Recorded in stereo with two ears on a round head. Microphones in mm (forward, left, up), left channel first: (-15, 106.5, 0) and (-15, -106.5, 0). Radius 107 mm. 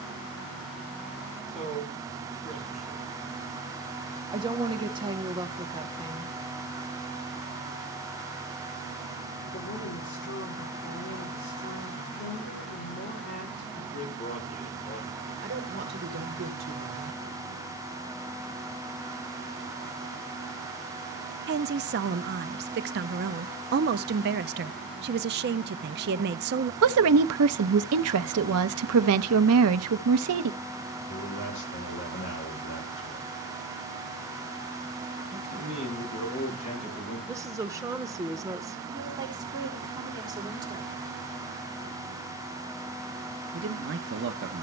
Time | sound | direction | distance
1.5 | a man speaking | centre (ahead or behind) | 6 m
4.3 | a woman speaking | 20° right (ahead or behind) | 1.1 m
9.5 | a woman speaking | 50° left (ahead or behind) | 3 m
13.8 | a man speaking | 35° left (ahead or behind) | 3.5 m
15.4 | a woman speaking | 45° right (ahead or behind) | 1.7 m
21.5 | a woman speaking | 45° right (ahead or behind) | 0.5 m
26.8 | a woman speaking | 65° right (ahead or behind) | 0.6 m
31.1 | a man speaking | 55° left (ahead or behind) | 4 m
35.3 | a man speaking | 30° left (ahead or behind) | 6.5 m
37.3 | a woman speaking | 15° right (ahead or behind) | 0.8 m
38.9 | a woman speaking | 20° right (ahead or behind) | 3.5 m
43.5 | a man speaking | 50° right (ahead or behind) | 0.7 m